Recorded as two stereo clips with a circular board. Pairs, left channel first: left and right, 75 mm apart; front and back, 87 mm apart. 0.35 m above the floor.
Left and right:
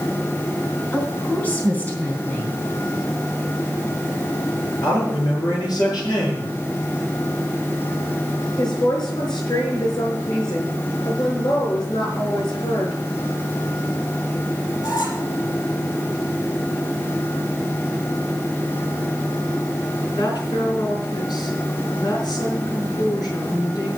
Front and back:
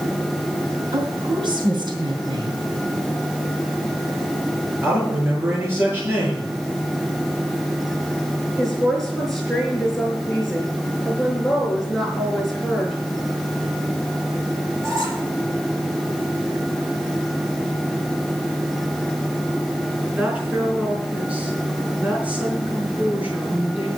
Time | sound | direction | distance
0.9 | a woman speaking | 155° left | 4 m
4.8 | a man speaking | 115° left | 7 m
8.6 | a woman speaking | 85° left | 5 m
14.8 | a squeak | 125° left | 4.5 m
20.1 | a woman speaking | 105° left | 4.5 m